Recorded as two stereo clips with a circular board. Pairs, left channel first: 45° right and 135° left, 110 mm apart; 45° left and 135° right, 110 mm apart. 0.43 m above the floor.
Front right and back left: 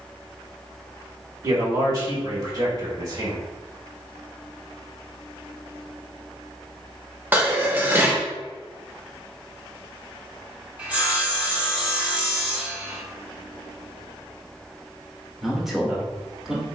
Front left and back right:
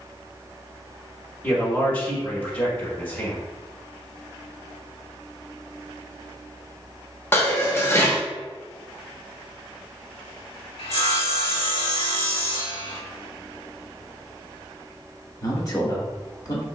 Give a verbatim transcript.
He had a large heat ray projector in his hand. Not Matilda.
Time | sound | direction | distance
1.4 | a man speaking | 110° left | 1.6 m
7.3 | dishes clattering | 85° left | 0.7 m
10.8 | sawing | 65° left | 1.8 m
15.4 | a man speaking | 50° left | 1.0 m